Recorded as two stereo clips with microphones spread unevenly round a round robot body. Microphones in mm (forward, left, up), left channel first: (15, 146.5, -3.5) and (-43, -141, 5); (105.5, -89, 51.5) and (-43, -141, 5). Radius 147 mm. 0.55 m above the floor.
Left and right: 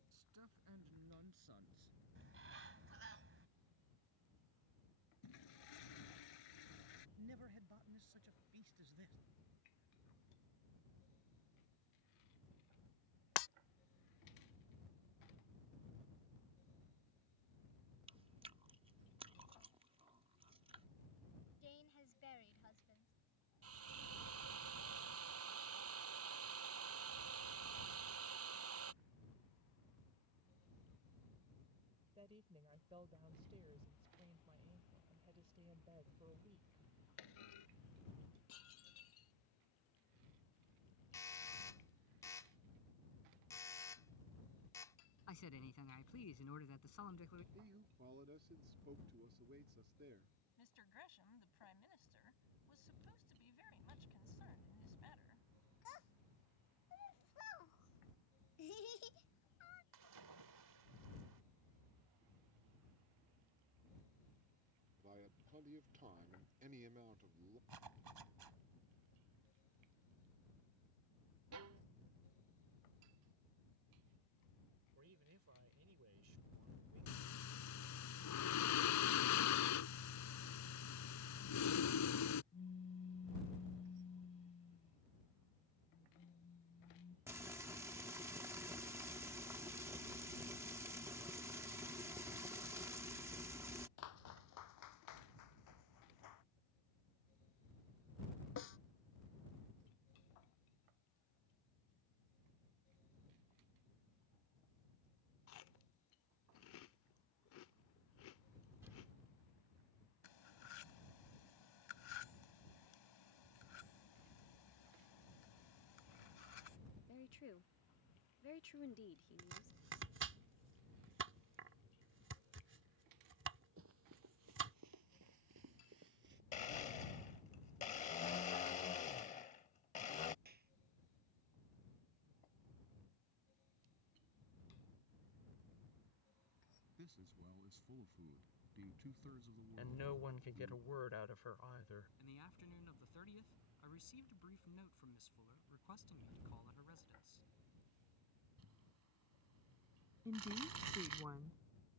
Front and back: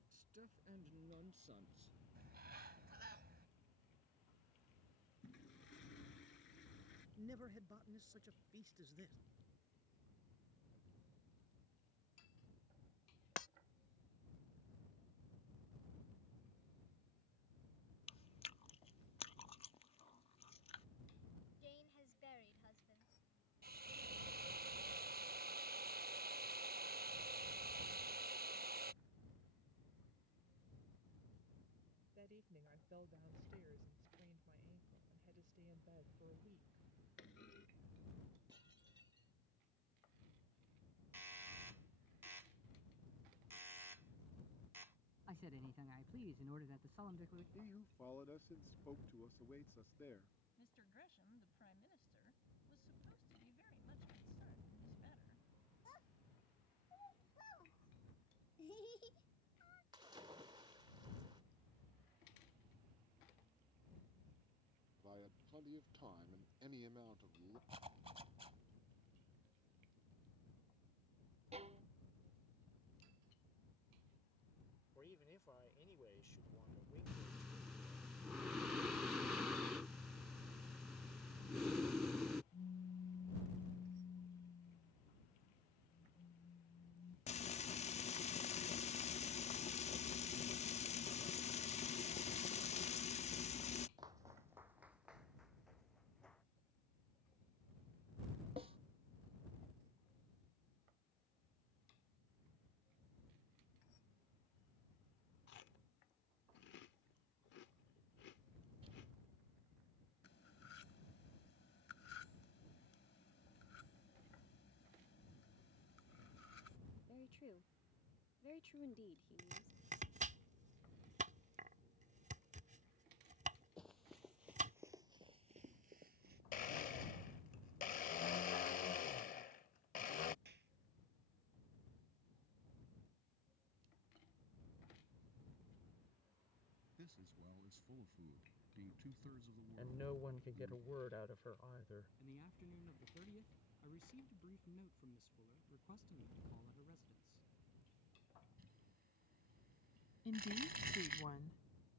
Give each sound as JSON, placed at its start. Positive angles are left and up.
{"t": 0.1, "sound": "a man speaking", "azimuth_deg": -130}
{"t": 2.1, "sound": "a bird", "azimuth_deg": -150}
{"t": 5.2, "sound": "a toilet flushing", "azimuth_deg": 70}
{"t": 7.2, "sound": "a man speaking", "azimuth_deg": -90}
{"t": 13.4, "sound": "breaking glass", "azimuth_deg": 85}
{"t": 18.1, "sound": "chewing", "azimuth_deg": -40}
{"t": 21.6, "sound": "a woman speaking", "azimuth_deg": 30}
{"t": 23.6, "sound": "a drill", "azimuth_deg": -145}
{"t": 32.1, "sound": "a woman speaking", "azimuth_deg": -170}
{"t": 37.2, "sound": "a clunk", "azimuth_deg": 75}
{"t": 38.5, "sound": "dishes clattering", "azimuth_deg": 125}
{"t": 41.1, "sound": "a doorbell", "azimuth_deg": 150}
{"t": 45.3, "sound": "a man speaking", "azimuth_deg": 120}
{"t": 47.5, "sound": "a man speaking", "azimuth_deg": -75}
{"t": 50.6, "sound": "a woman speaking", "azimuth_deg": 75}
{"t": 55.9, "sound": "a child speaking", "azimuth_deg": 95}
{"t": 59.9, "sound": "a splash", "azimuth_deg": -110}
{"t": 65.0, "sound": "a man speaking", "azimuth_deg": -155}
{"t": 67.7, "sound": "a zipper", "azimuth_deg": -110}
{"t": 71.5, "sound": "a violin", "azimuth_deg": -135}
{"t": 75.0, "sound": "a man speaking", "azimuth_deg": -60}
{"t": 77.1, "sound": "breathing", "azimuth_deg": 110}
{"t": 82.5, "sound": "a pop", "azimuth_deg": 95}
{"t": 87.3, "sound": "frying", "azimuth_deg": -25}
{"t": 94.0, "sound": "footsteps", "azimuth_deg": 115}
{"t": 98.6, "sound": "a snare drum", "azimuth_deg": 130}
{"t": 105.5, "sound": "chewing", "azimuth_deg": 30}
{"t": 108.8, "sound": "crumpling", "azimuth_deg": 180}
{"t": 110.2, "sound": "cutlery clinking", "azimuth_deg": 70}
{"t": 117.1, "sound": "a woman speaking", "azimuth_deg": 85}
{"t": 119.4, "sound": "chopping", "azimuth_deg": -150}
{"t": 123.8, "sound": "running footsteps", "azimuth_deg": -60}
{"t": 126.5, "sound": "a blender", "azimuth_deg": 10}
{"t": 130.4, "sound": "a clap", "azimuth_deg": -160}
{"t": 137.0, "sound": "a man speaking", "azimuth_deg": -155}
{"t": 139.8, "sound": "a woman speaking", "azimuth_deg": 95}
{"t": 142.2, "sound": "a man speaking", "azimuth_deg": 80}
{"t": 148.6, "sound": "crumpling", "azimuth_deg": -140}
{"t": 150.2, "sound": "a woman speaking", "azimuth_deg": -20}